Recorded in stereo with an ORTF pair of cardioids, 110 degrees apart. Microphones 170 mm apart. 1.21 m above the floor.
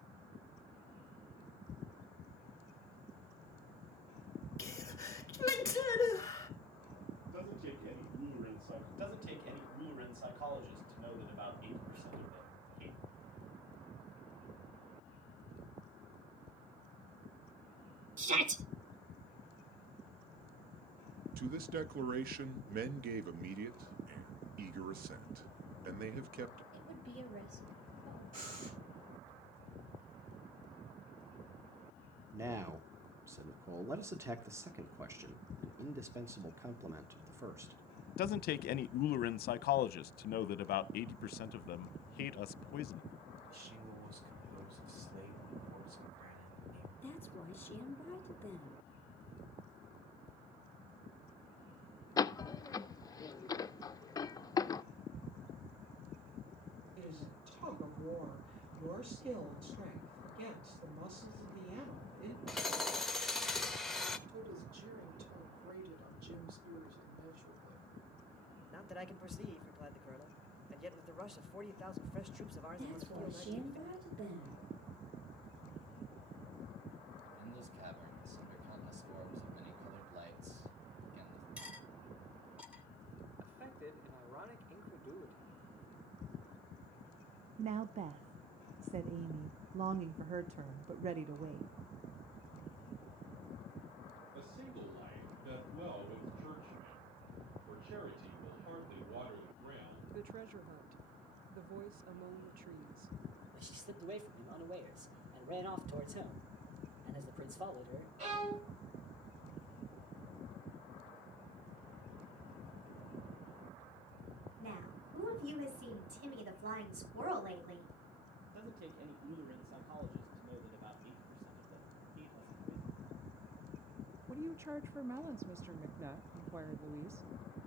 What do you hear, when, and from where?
4.6 s a sneeze: 20° left, 2.5 m
7.3 s a man speaking: 65° right, 10 m
9.0 s a man speaking: 60° right, 9 m
11.9 s a squeak: 60° right, 3 m
18.2 s a shout: 50° right, 3 m
21.4 s a man speaking: 60° right, 1.1 m
26.7 s a woman speaking: 45° right, 5 m
28.3 s breathing: 55° right, 5.5 m
32.3 s a man speaking: 15° right, 1.3 m
38.2 s a man speaking: 65° left, 0.6 m
43.5 s a man speaking: 65° right, 8 m
47.0 s a woman speaking: 10° left, 3 m
52.2 s a door slam: 20° left, 0.5 m
57.0 s a woman speaking: 50° right, 6 m
62.5 s hammering: straight ahead, 1.5 m
64.3 s a woman speaking: 70° right, 8.5 m
68.7 s a man speaking: 5° right, 2.5 m
72.8 s a woman speaking: 70° right, 5.5 m
77.3 s a man speaking: 45° right, 6.5 m
81.6 s cutlery clinking: 10° right, 2 m
83.4 s a man speaking: 10° right, 3.5 m
87.6 s a woman speaking: 40° right, 0.8 m
94.3 s a man speaking: 70° right, 6 m
100.1 s a woman speaking: 60° right, 0.9 m
103.5 s a man speaking: 45° right, 5 m
108.2 s a violin: 45° right, 4.5 m
114.6 s a woman speaking: 70° right, 10 m
118.5 s a man speaking: 60° right, 1.8 m
124.3 s a woman speaking: 15° right, 0.6 m